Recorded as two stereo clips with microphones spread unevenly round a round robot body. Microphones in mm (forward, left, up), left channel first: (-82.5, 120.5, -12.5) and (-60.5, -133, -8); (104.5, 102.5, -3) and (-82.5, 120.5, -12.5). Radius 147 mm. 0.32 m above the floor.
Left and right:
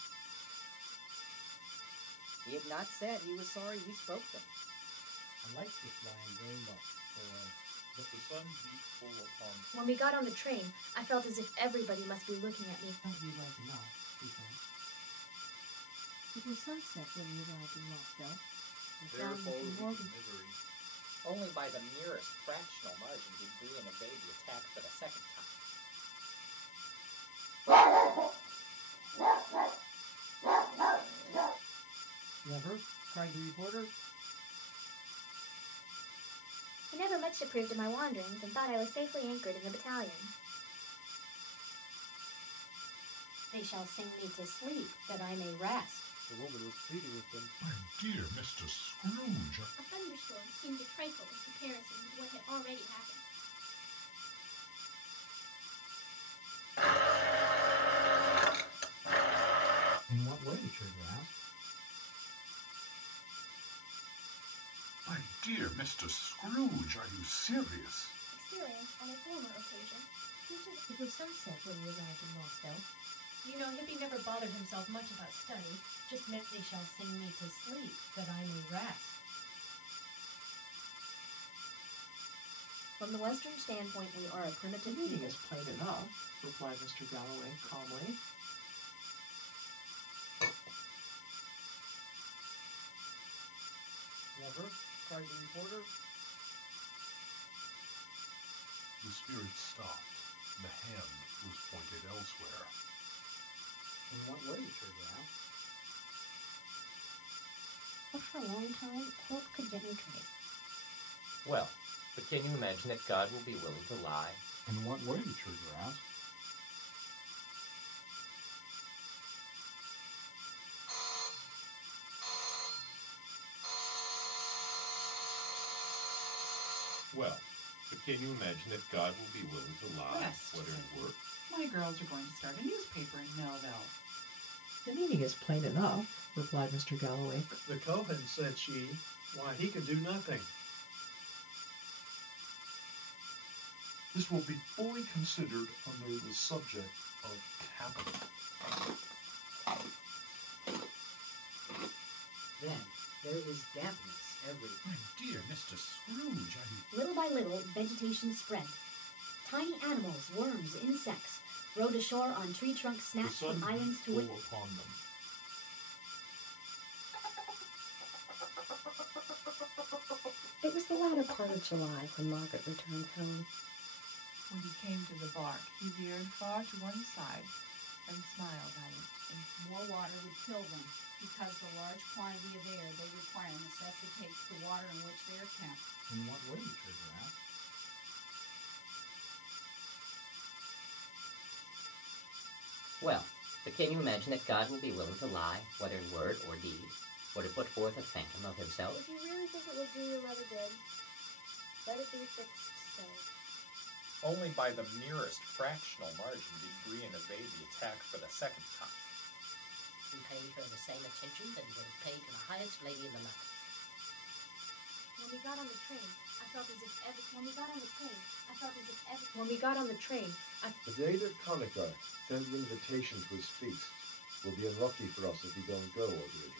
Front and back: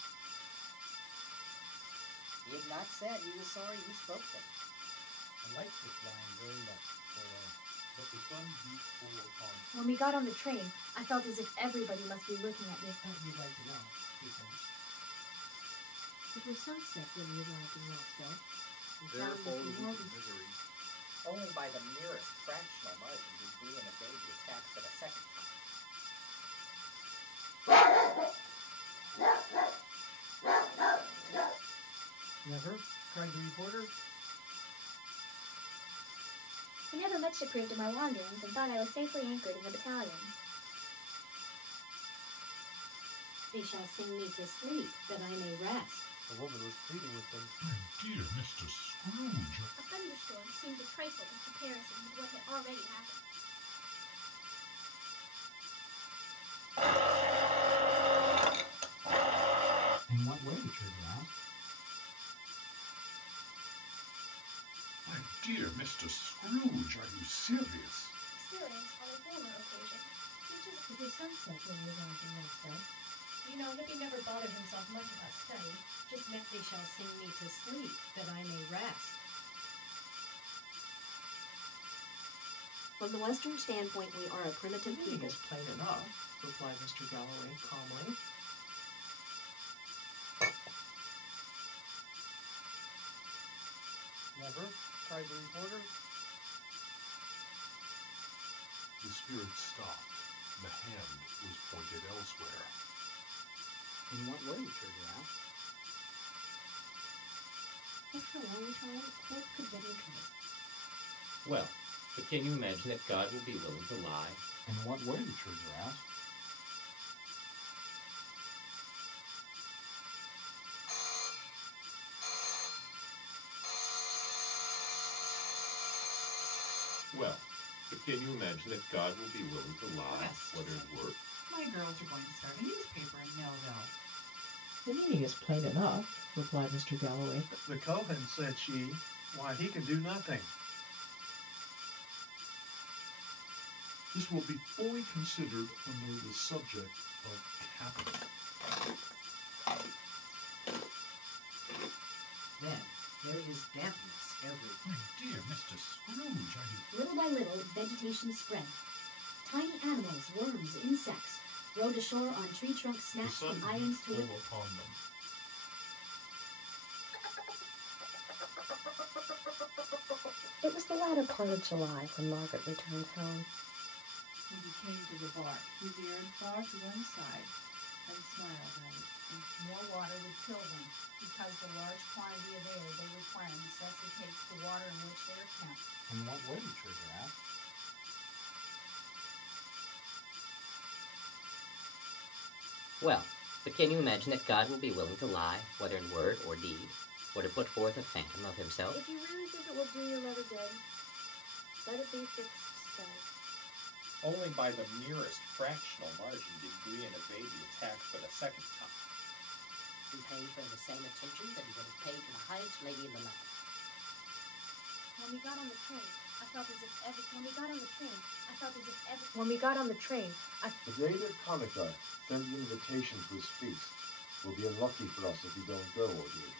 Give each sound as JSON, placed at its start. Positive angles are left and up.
{"t": 2.5, "sound": "a man speaking", "azimuth_deg": -160, "distance_m": 0.9}
{"t": 5.4, "sound": "a man speaking", "azimuth_deg": -5, "distance_m": 2.5}
{"t": 8.1, "sound": "a man speaking", "azimuth_deg": -115, "distance_m": 1.5}
{"t": 9.7, "sound": "a woman speaking", "azimuth_deg": -100, "distance_m": 1.2}
{"t": 13.0, "sound": "a man speaking", "azimuth_deg": 0, "distance_m": 2.5}
{"t": 16.4, "sound": "a woman speaking", "azimuth_deg": -30, "distance_m": 2.0}
{"t": 19.1, "sound": "a man speaking", "azimuth_deg": 30, "distance_m": 0.9}
{"t": 21.2, "sound": "a man speaking", "azimuth_deg": -130, "distance_m": 0.9}
{"t": 27.7, "sound": "a dog barking", "azimuth_deg": 0, "distance_m": 1.4}
{"t": 32.4, "sound": "a man speaking", "azimuth_deg": -35, "distance_m": 1.8}
{"t": 36.9, "sound": "a woman speaking", "azimuth_deg": 165, "distance_m": 1.2}
{"t": 43.5, "sound": "a woman speaking", "azimuth_deg": -160, "distance_m": 2.0}
{"t": 46.3, "sound": "a man speaking", "azimuth_deg": 65, "distance_m": 1.0}
{"t": 47.6, "sound": "a man speaking", "azimuth_deg": -150, "distance_m": 2.5}
{"t": 49.8, "sound": "a woman speaking", "azimuth_deg": 120, "distance_m": 1.5}
{"t": 56.8, "sound": "a blender", "azimuth_deg": 135, "distance_m": 1.1}
{"t": 60.1, "sound": "a man speaking", "azimuth_deg": -25, "distance_m": 2.5}
{"t": 65.1, "sound": "a man speaking", "azimuth_deg": 175, "distance_m": 2.0}
{"t": 68.3, "sound": "a woman speaking", "azimuth_deg": -5, "distance_m": 1.8}
{"t": 70.9, "sound": "a woman speaking", "azimuth_deg": -140, "distance_m": 1.8}
{"t": 73.4, "sound": "a woman speaking", "azimuth_deg": -155, "distance_m": 2.5}
{"t": 76.5, "sound": "a woman speaking", "azimuth_deg": 0, "distance_m": 2.5}
{"t": 83.0, "sound": "a woman speaking", "azimuth_deg": 20, "distance_m": 1.0}
{"t": 84.8, "sound": "a woman speaking", "azimuth_deg": 0, "distance_m": 2.0}
{"t": 90.4, "sound": "a clink", "azimuth_deg": 105, "distance_m": 0.7}
{"t": 94.3, "sound": "a man speaking", "azimuth_deg": 95, "distance_m": 1.2}
{"t": 99.0, "sound": "a man speaking", "azimuth_deg": 5, "distance_m": 1.1}
{"t": 104.1, "sound": "a man speaking", "azimuth_deg": 35, "distance_m": 0.9}
{"t": 108.1, "sound": "a woman speaking", "azimuth_deg": -165, "distance_m": 1.6}
{"t": 111.5, "sound": "a man speaking", "azimuth_deg": 165, "distance_m": 1.1}
{"t": 114.7, "sound": "a man speaking", "azimuth_deg": -40, "distance_m": 1.3}
{"t": 120.9, "sound": "a doorbell", "azimuth_deg": -5, "distance_m": 1.4}
{"t": 127.1, "sound": "a man speaking", "azimuth_deg": -30, "distance_m": 1.6}
{"t": 130.1, "sound": "a woman speaking", "azimuth_deg": -150, "distance_m": 2.5}
{"t": 134.9, "sound": "a woman speaking", "azimuth_deg": 140, "distance_m": 1.3}
{"t": 137.7, "sound": "a man speaking", "azimuth_deg": -105, "distance_m": 1.3}
{"t": 144.1, "sound": "a man speaking", "azimuth_deg": -170, "distance_m": 2.0}
{"t": 147.9, "sound": "chewing", "azimuth_deg": -5, "distance_m": 1.4}
{"t": 152.6, "sound": "a man speaking", "azimuth_deg": 15, "distance_m": 2.5}
{"t": 154.8, "sound": "a man speaking", "azimuth_deg": -90, "distance_m": 1.6}
{"t": 156.9, "sound": "a woman speaking", "azimuth_deg": 175, "distance_m": 1.3}
{"t": 163.2, "sound": "a man speaking", "azimuth_deg": -25, "distance_m": 2.5}
{"t": 167.1, "sound": "laughter", "azimuth_deg": 20, "distance_m": 2.0}
{"t": 170.6, "sound": "a woman speaking", "azimuth_deg": 130, "distance_m": 1.0}
{"t": 174.5, "sound": "a woman speaking", "azimuth_deg": 180, "distance_m": 1.8}
{"t": 179.6, "sound": "a woman speaking", "azimuth_deg": -25, "distance_m": 2.0}
{"t": 186.1, "sound": "a man speaking", "azimuth_deg": 85, "distance_m": 1.0}
{"t": 193.0, "sound": "a man speaking", "azimuth_deg": 30, "distance_m": 0.9}
{"t": 198.9, "sound": "a woman speaking", "azimuth_deg": 35, "distance_m": 0.9}
{"t": 204.2, "sound": "a man speaking", "azimuth_deg": 170, "distance_m": 1.7}
{"t": 210.1, "sound": "a man speaking", "azimuth_deg": -45, "distance_m": 1.3}
{"t": 215.2, "sound": "a woman speaking", "azimuth_deg": -40, "distance_m": 1.4}
{"t": 217.3, "sound": "a woman speaking", "azimuth_deg": 15, "distance_m": 1.4}
{"t": 219.3, "sound": "a woman speaking", "azimuth_deg": 115, "distance_m": 1.0}
{"t": 220.9, "sound": "a man speaking", "azimuth_deg": -45, "distance_m": 1.2}